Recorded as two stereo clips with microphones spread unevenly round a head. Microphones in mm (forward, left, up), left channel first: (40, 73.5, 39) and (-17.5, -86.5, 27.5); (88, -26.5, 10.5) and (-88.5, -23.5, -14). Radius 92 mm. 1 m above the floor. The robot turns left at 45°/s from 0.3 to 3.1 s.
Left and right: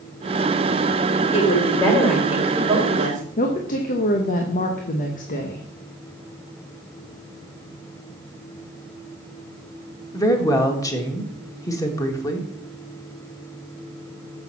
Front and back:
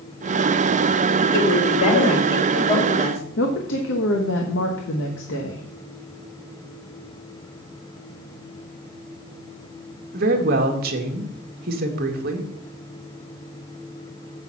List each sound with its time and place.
1.3 s a woman speaking: 20° left, 3.5 m; by 3.2 s 60° right, 3.5 m
3.4 s a woman speaking: 30° left, 1.1 m
10.1 s a woman speaking: 145° left, 1.6 m